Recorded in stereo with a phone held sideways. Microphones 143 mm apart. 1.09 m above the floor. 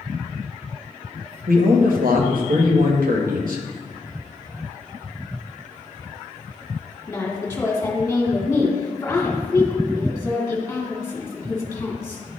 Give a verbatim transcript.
We owned a flock of thirty-one turkeys. Not if the choice had remained with me, for I have frequently observed inaccuracies in his accounts.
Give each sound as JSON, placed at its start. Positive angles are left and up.
{"t": 1.5, "sound": "a man speaking", "side_deg": -85, "distance_m": 1.1}
{"t": 7.1, "sound": "a woman speaking", "side_deg": 20, "distance_m": 1.9}